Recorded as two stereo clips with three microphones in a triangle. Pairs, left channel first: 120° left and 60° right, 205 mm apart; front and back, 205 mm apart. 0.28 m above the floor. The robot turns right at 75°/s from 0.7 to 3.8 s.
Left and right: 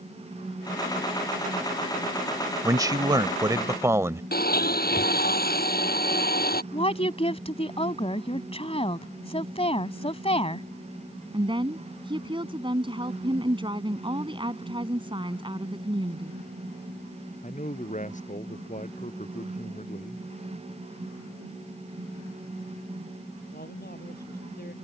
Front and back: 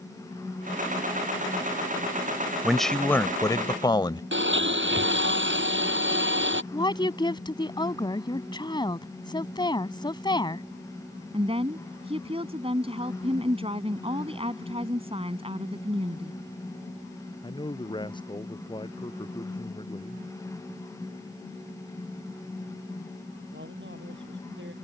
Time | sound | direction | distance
2.6 | a man speaking | 100° right | ?
4.3 | a blender | 160° left | ?
6.7 | a woman speaking | 65° left | ?
11.3 | a woman speaking | 120° right | ?
17.4 | a man speaking | 65° left | ?
23.5 | a man speaking | 160° left | ?